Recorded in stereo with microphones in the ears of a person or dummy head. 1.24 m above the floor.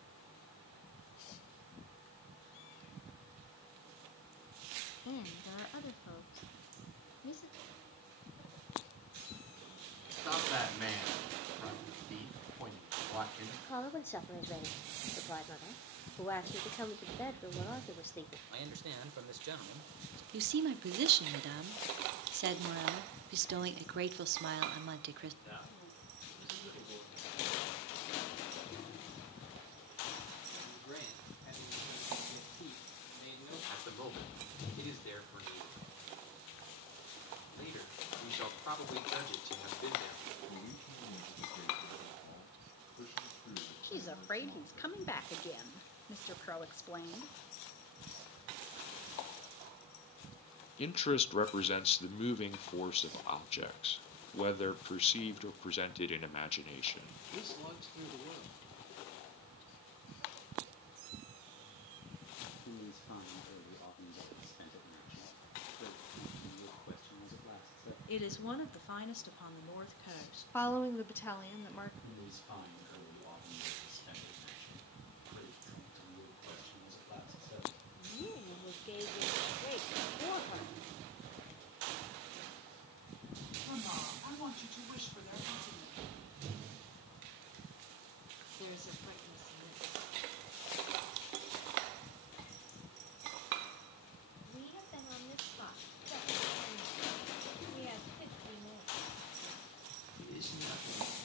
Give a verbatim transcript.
And there are other folks. Lisa. Stop that man. The point, Watkins. Carla when supper is ready, replied Mother, who asked me to come into the bedroom where Arthur was sleeping. I understand from this gentleman. You see my position, Madame, said Morella, bestowing a grateful smile on Monte Cristo. Yeah. Grant, having returned to his seat, made no at the moment. It is there for me. Later, we shall probably judge it to have been there. She's afraid he's coming back again, Mister Crow explained. Interest represents the moving force of objects, whether perceived or presented in imagination. This slugs through the world. In these fine early autumn days spent at Merchant, Bert continued with questions at last said, It is one of the finest upon the north coast. Following the battalion that marked... In these fine early autumn days spent at Merchant, great continued with questions at last settled. Miriam was gazing straight before her. Mamma, I want you to wish for their happiness. There is a brightness in this. We have been on this spot just ten days. We have fifty more. It is nothing.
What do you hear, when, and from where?
5.0 s a woman speaking: 85° left, 0.5 m
10.2 s a man speaking: 5° left (ahead or behind), 2.5 m
13.6 s a woman speaking: 10° left (ahead or behind), 0.5 m
18.5 s a man speaking: 80° right, 0.7 m
20.3 s a woman speaking: 55° right (ahead or behind), 0.5 m
25.4 s a man speaking: 50° left (ahead or behind), 6 m
30.6 s a man speaking: 60° left (ahead or behind), 1.2 m
33.7 s a man speaking: 75° left (ahead or behind), 4 m
40.5 s a man speaking: 50° left (ahead or behind), 6 m
43.8 s a woman speaking: 15° left (ahead or behind), 0.6 m
50.8 s a man speaking: 30° left (ahead or behind), 0.5 m
57.3 s a man speaking: 25° left (ahead or behind), 1.6 m
62.6 s a man speaking: 65° left (ahead or behind), 0.8 m
68.1 s a woman speaking: 65° left (ahead or behind), 0.9 m
70.5 s a woman speaking: 10° left (ahead or behind), 0.6 m
72.0 s a man speaking: 65° left (ahead or behind), 6 m
78.0 s a woman speaking: 35° left (ahead or behind), 0.6 m
83.6 s a woman speaking: 60° left (ahead or behind), 5.5 m
88.6 s a woman speaking: 20° left (ahead or behind), 1.7 m
94.5 s a woman speaking: 40° left (ahead or behind), 1.5 m
100.2 s a man speaking: 85° left, 3.5 m